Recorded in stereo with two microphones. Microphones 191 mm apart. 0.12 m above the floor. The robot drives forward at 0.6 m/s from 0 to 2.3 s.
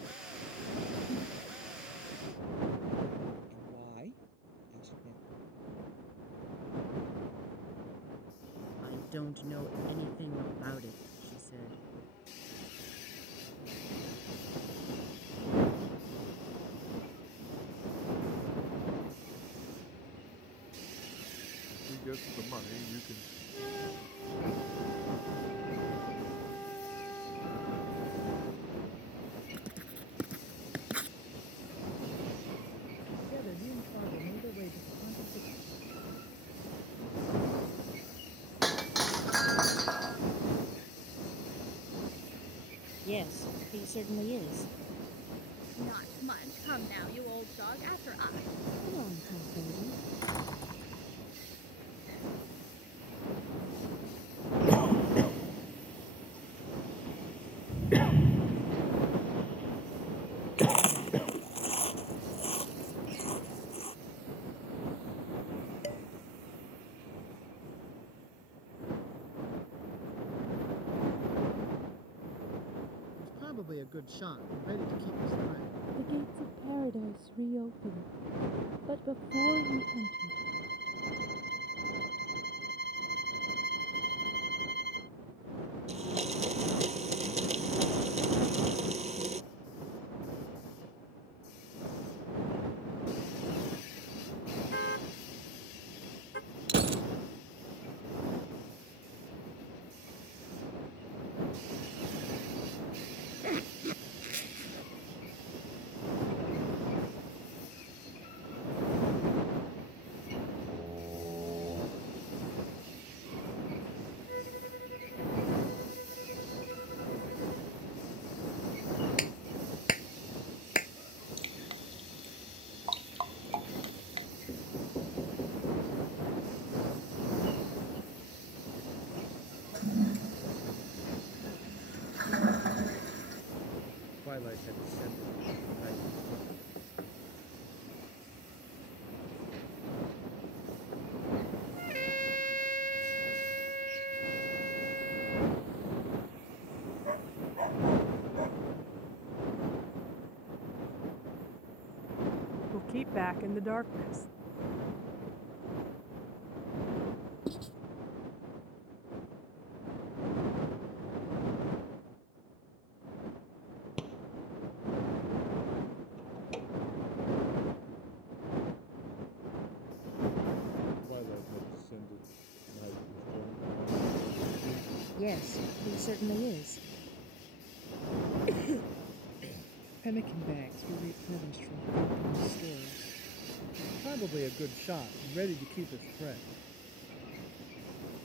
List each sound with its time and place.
1.1 s a whoosh: 75° left (ahead or behind)
3.5 s a woman speaking: 60° right (ahead or behind)
8.8 s a woman speaking: 15° left (ahead or behind)
21.7 s a man speaking: 10° left (ahead or behind)
23.5 s a flute: 10° left (ahead or behind)
29.5 s writing: 5° right (ahead or behind)
33.2 s a man speaking: 70° left (ahead or behind)
38.6 s breaking glass: centre (ahead or behind)
43.0 s a woman speaking: 35° left (ahead or behind)
45.8 s a woman speaking: 65° left (ahead or behind)
48.9 s a woman speaking: 35° left (ahead or behind)
50.2 s a door slam: 20° left (ahead or behind)
54.7 s a cough: 5° left (ahead or behind)
60.6 s chewing: 30° left (ahead or behind)
65.8 s dishes clattering: 40° left (ahead or behind)
73.2 s a man speaking: 25° right (ahead or behind)
76.0 s a woman speaking: 25° right (ahead or behind)
79.3 s a violin: 70° right (ahead or behind)
85.9 s a blender: 35° right (ahead or behind)
94.7 s a car horn: 80° left
96.7 s a gunshot: 75° right (ahead or behind)
103.4 s a zipper: 50° right (ahead or behind)
110.6 s singing: 25° right (ahead or behind)
114.3 s a violin: 70° left (ahead or behind)
119.2 s a clap: 45° left (ahead or behind)
121.4 s dripping: 30° right (ahead or behind)
124.5 s knocking: 10° left (ahead or behind)
129.7 s a toilet flushing: 75° right (ahead or behind)
134.2 s a man speaking: 15° left (ahead or behind)
136.5 s knocking: 80° left
141.8 s a trumpet: 45° right (ahead or behind)
147.1 s a dog barking: 40° right (ahead or behind)
152.7 s a woman speaking: centre (ahead or behind)
157.5 s writing: centre (ahead or behind)
164.0 s a rattle: 5° right (ahead or behind)
171.1 s a man speaking: 60° left (ahead or behind)
175.2 s a woman speaking: 50° left (ahead or behind)
178.5 s a cough: 40° left (ahead or behind)
180.0 s a woman speaking: 60° left (ahead or behind)
183.8 s a man speaking: 10° right (ahead or behind)